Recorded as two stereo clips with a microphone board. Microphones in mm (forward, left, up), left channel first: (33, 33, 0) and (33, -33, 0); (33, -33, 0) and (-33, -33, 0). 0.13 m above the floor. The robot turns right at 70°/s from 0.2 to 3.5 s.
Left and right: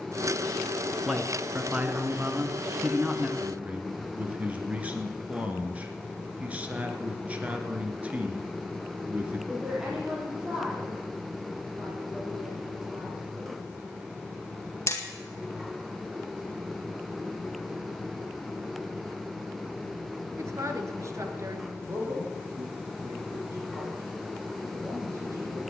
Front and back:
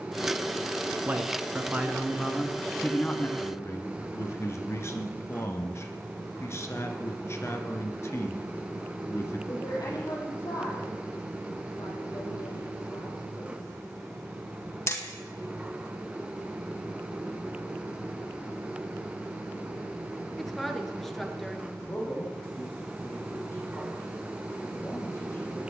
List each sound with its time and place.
1.1 s a man speaking: straight behind, 1.3 m; by 3.3 s 25° right, 1.3 m
3.4 s a man speaking: 35° right, 2 m; by 9.4 s 30° right, 2 m
9.5 s a woman speaking: 10° right, 5 m
14.9 s hammering: 45° left, 2 m
20.4 s a woman speaking: 85° right, 2.0 m
21.8 s a man speaking: 50° right, 5.5 m